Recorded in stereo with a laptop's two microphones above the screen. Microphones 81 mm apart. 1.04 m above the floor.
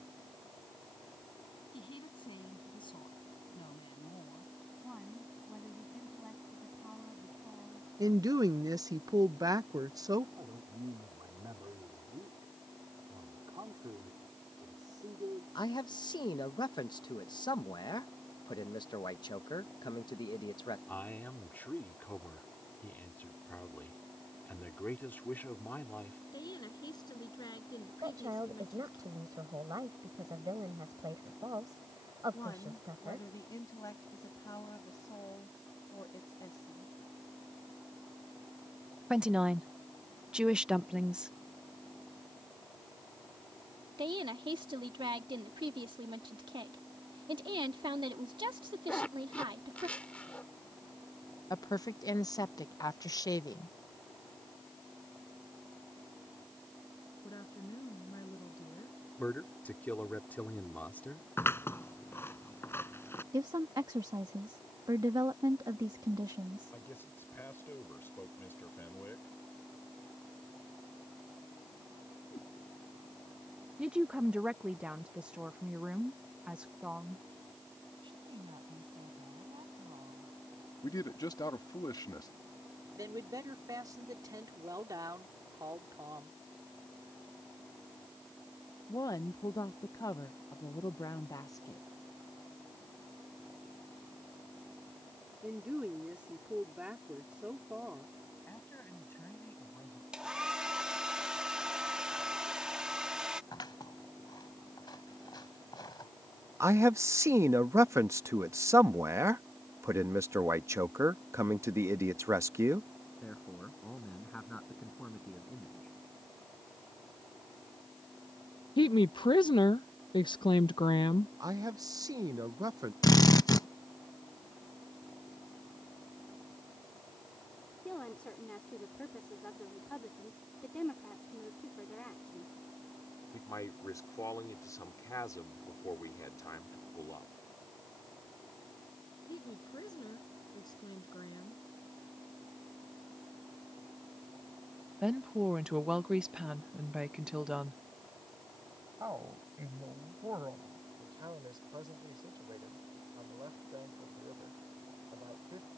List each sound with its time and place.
1.7 s a woman speaking: 90° left
4.8 s a woman speaking: 5° right (ahead or behind)
8.0 s a woman speaking: 50° right (ahead or behind)
10.4 s a man speaking: 55° right (ahead or behind)
15.6 s a man speaking: 65° left (ahead or behind)
20.9 s a man speaking: 25° left (ahead or behind)
26.3 s a woman speaking: 55° left (ahead or behind)
28.0 s a woman speaking: 50° right (ahead or behind)
32.3 s a woman speaking: 50° left (ahead or behind)
39.1 s a woman speaking: 10° right (ahead or behind)
44.0 s a woman speaking: 75° right (ahead or behind)
48.9 s a zipper: 15° left (ahead or behind)
51.5 s a woman speaking: 50° left (ahead or behind)
57.2 s a woman speaking: 50° left (ahead or behind)
59.2 s a man speaking: 20° left (ahead or behind)
61.4 s scissors: 30° left (ahead or behind)
63.3 s a woman speaking: 55° right (ahead or behind)
66.7 s a man speaking: 30° left (ahead or behind)
72.3 s a cat meowing: 75° left (ahead or behind)
73.8 s a woman speaking: 15° right (ahead or behind)
78.0 s a woman speaking: 85° right
80.8 s a man speaking: 55° left (ahead or behind)
83.0 s a man speaking: 50° right (ahead or behind)
88.9 s a woman speaking: 45° left (ahead or behind)
95.4 s a woman speaking: 15° right (ahead or behind)
98.5 s a man speaking: 25° left (ahead or behind)
100.1 s a hair dryer: 10° right (ahead or behind)
103.5 s scissors: 60° left (ahead or behind)
106.6 s a man speaking: 35° right (ahead or behind)
113.2 s a man speaking: 10° left (ahead or behind)
118.8 s a woman speaking: 75° left (ahead or behind)
121.4 s a man speaking: 50° right (ahead or behind)
123.0 s a drill: 50° left (ahead or behind)
127.8 s a woman speaking: 15° left (ahead or behind)
133.3 s a man speaking: 45° left (ahead or behind)
139.3 s a woman speaking: 60° left (ahead or behind)
145.0 s a woman speaking: 10° right (ahead or behind)
149.0 s a man speaking: 35° right (ahead or behind)
151.0 s a man speaking: 65° right (ahead or behind)